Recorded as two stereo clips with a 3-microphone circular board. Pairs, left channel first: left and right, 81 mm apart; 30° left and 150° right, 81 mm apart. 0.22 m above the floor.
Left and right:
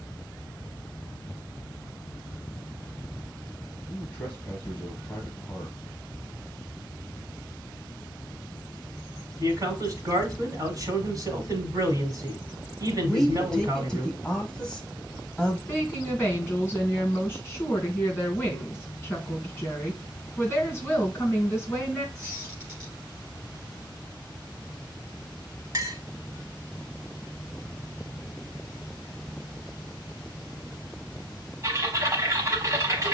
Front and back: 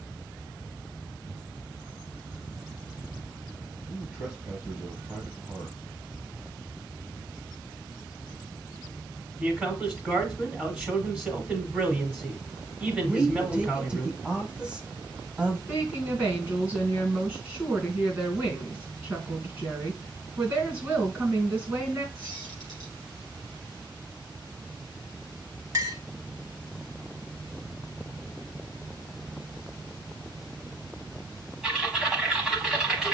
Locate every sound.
3.9 s a man speaking: 145° left, 1.3 m
9.4 s a man speaking: 75° right, 1.8 m
13.1 s a woman speaking: 160° left, 1.0 m
15.7 s a woman speaking: 150° left, 2.5 m
22.1 s a squeak: 165° left, 3.5 m
25.7 s a clink: 120° right, 1.1 m
31.6 s typing on a keyboard: 75° right, 1.1 m